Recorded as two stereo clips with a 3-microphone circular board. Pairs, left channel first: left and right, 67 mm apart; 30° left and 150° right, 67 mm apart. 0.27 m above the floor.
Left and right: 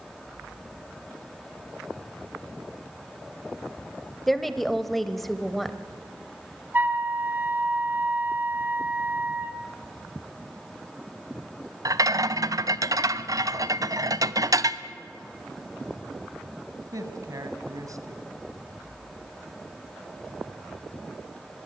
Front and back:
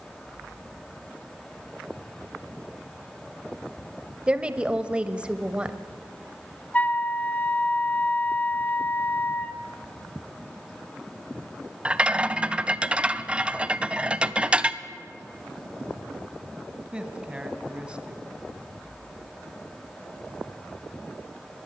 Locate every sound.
4.3 s a woman speaking: 175° left, 1.0 m
6.7 s a flute: 30° right, 1.5 m
11.8 s a rattle: 75° right, 0.9 m
16.9 s a man speaking: 75° right, 2.5 m